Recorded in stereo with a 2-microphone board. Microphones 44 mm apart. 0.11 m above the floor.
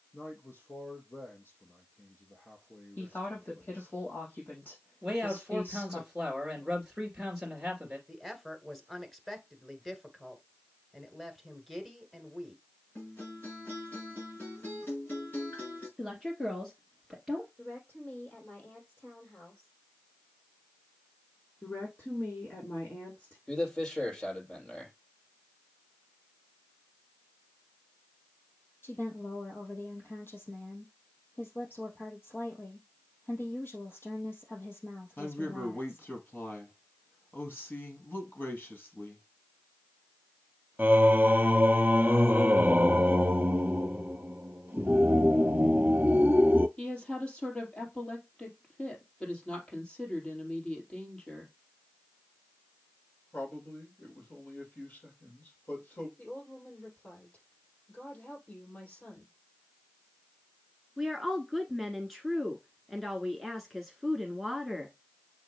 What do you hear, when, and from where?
0.1 s a man speaking: 60° left (ahead or behind), 4.5 m
3.0 s a woman speaking: 50° left (ahead or behind), 4 m
5.0 s a man speaking: 10° right (ahead or behind), 2 m
8.1 s a woman speaking: 5° left (ahead or behind), 1.1 m
12.9 s a guitar: 55° left (ahead or behind), 6 m
16.0 s a woman speaking: 5° left (ahead or behind), 2 m
17.6 s a woman speaking: 40° left (ahead or behind), 4 m
21.6 s a woman speaking: 30° left (ahead or behind), 5 m
23.5 s a man speaking: 20° left (ahead or behind), 3 m
28.8 s a woman speaking: 60° left (ahead or behind), 4 m
35.2 s a man speaking: 50° left (ahead or behind), 3.5 m
40.8 s singing: 40° right (ahead or behind), 0.6 m
46.8 s a woman speaking: 25° left (ahead or behind), 3 m
53.3 s a man speaking: 40° left (ahead or behind), 4 m
56.2 s a woman speaking: 35° left (ahead or behind), 4.5 m
61.0 s a woman speaking: centre (ahead or behind), 1.1 m